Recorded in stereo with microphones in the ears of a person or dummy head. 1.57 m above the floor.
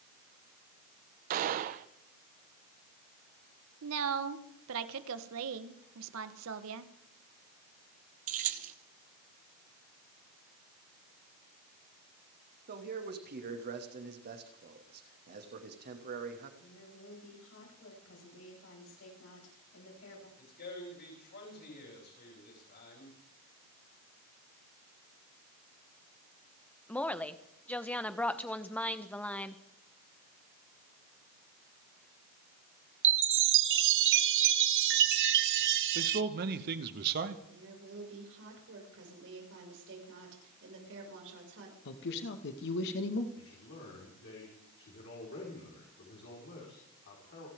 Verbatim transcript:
No, but I could go sleigh, responded Sylvia. So here was Peter dressed in his best clothes. As for his temporary hut, there will be hot weather presently, if I mistake not, in the fair. It's going to be twenty years for you this time. Morley, Josiana brought to one's mind the line. They sold many things beside. There will be hot work presently, if I mistake not, in the fair Blanchard's hut. Help yourself if you wish any more. You should learn, nay, she had already learned from his own lips, how powerful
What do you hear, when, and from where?
1.3 s a gunshot: 45° right (ahead or behind), 0.6 m
3.8 s a woman speaking: 80° right, 1.4 m
8.3 s keys jangling: 45° right (ahead or behind), 0.9 m
12.7 s a man speaking: 45° right (ahead or behind), 2.5 m
16.6 s a woman speaking: 85° left, 9 m
20.4 s a man speaking: 55° left (ahead or behind), 8 m
26.9 s a woman speaking: 5° left (ahead or behind), 1.0 m
33.0 s a chime: 55° right (ahead or behind), 0.7 m
36.0 s a man speaking: 55° right (ahead or behind), 1.5 m
37.5 s a woman speaking: 75° right (ahead or behind), 6.5 m
41.9 s a man speaking: 60° left (ahead or behind), 1.8 m
43.4 s a man speaking: 60° left (ahead or behind), 5 m